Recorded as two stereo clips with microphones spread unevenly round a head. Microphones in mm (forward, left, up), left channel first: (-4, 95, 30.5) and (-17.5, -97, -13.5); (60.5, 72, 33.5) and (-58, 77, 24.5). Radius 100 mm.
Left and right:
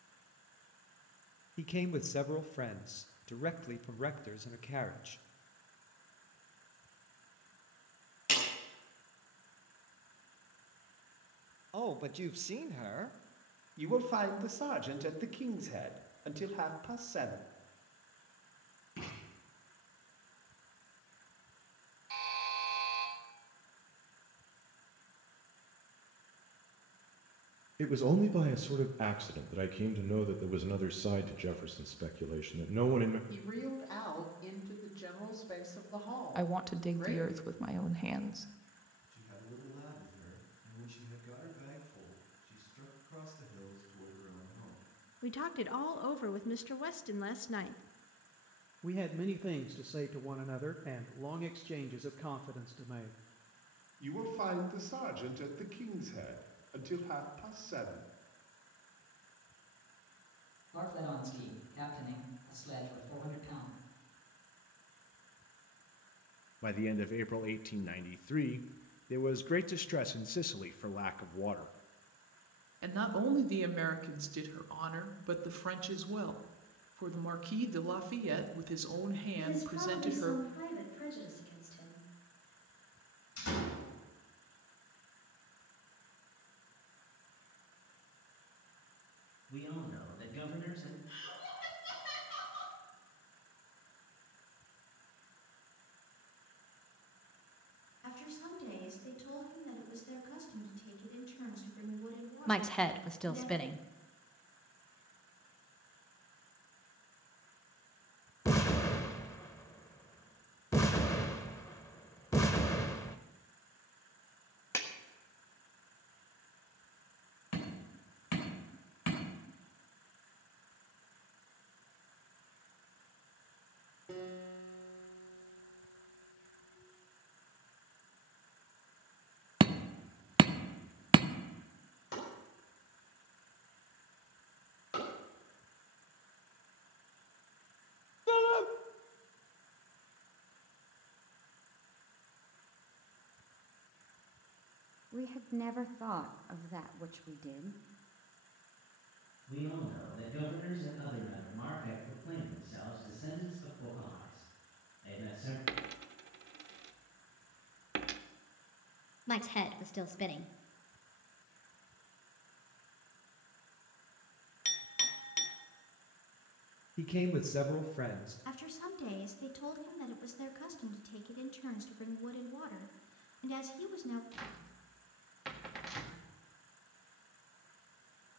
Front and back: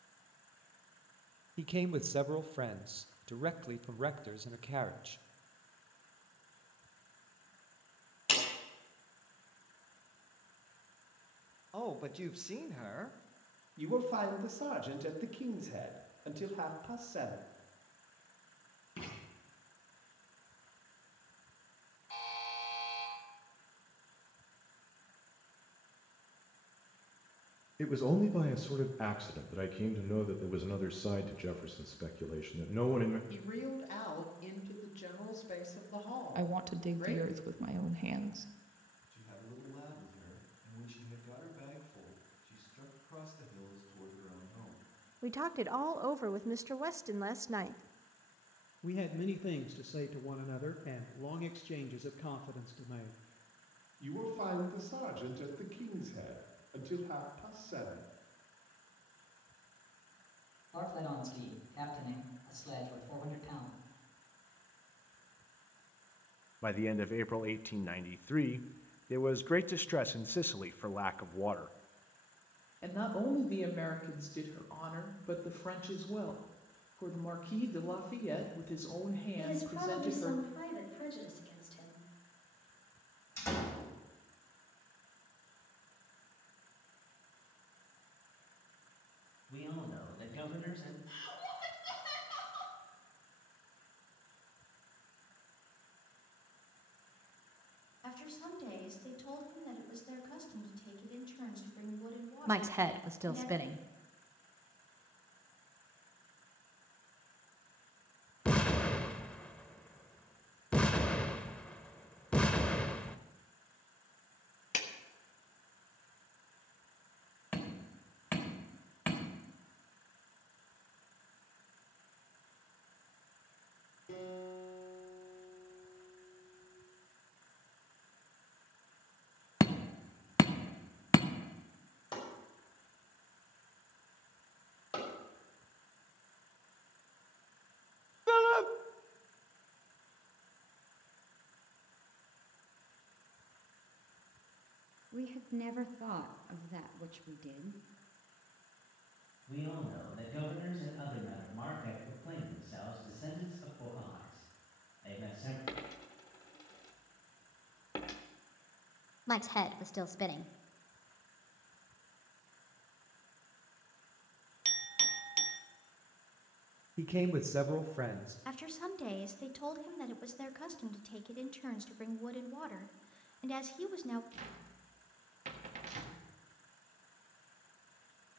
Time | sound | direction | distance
1.6 | a man speaking | 145° left | 0.7 m
8.3 | a clap | 30° left | 5 m
11.7 | a man speaking | 105° right | 0.6 m
13.8 | a man speaking | 145° right | 1.2 m
19.0 | writing | 40° left | 7 m
22.1 | a buzzer | 55° right | 2.5 m
27.8 | a man speaking | 95° right | 0.8 m
33.3 | a woman speaking | 10° left | 2 m
36.4 | a woman speaking | straight behind | 0.9 m
39.1 | a man speaking | 35° left | 7 m
45.2 | a woman speaking | 115° left | 0.6 m
48.8 | a man speaking | 20° right | 0.6 m
54.0 | a man speaking | 140° right | 2 m
60.7 | a man speaking | 50° left | 7.5 m
66.6 | a man speaking | 65° left | 0.5 m
72.8 | a woman speaking | 80° right | 1.3 m
79.4 | a woman speaking | 40° left | 5 m
83.4 | a door slam | 65° left | 4 m
89.5 | a man speaking | 40° left | 6 m
91.1 | laughter | 50° left | 6 m
98.0 | a woman speaking | 45° left | 4.5 m
102.5 | a woman speaking | 165° right | 0.8 m
108.5 | an explosion | 60° left | 0.7 m
114.7 | a clap | 5° left | 1.3 m
117.5 | hammering | 70° left | 3.5 m
124.1 | a guitar | 5° right | 3.5 m
129.6 | hammering | 60° right | 0.5 m
132.1 | chopping | 45° left | 5.5 m
138.3 | a shout | 125° left | 0.5 m
145.1 | a woman speaking | 170° right | 1.0 m
149.5 | a man speaking | 50° left | 5.5 m
155.7 | a dropped coin | 60° right | 0.7 m
159.3 | a woman speaking | 45° left | 0.6 m
164.7 | a clink | 140° left | 1.0 m
167.0 | a man speaking | 125° left | 1.1 m
168.4 | a woman speaking | 80° left | 1.4 m
174.3 | a cupboard door | straight behind | 1.5 m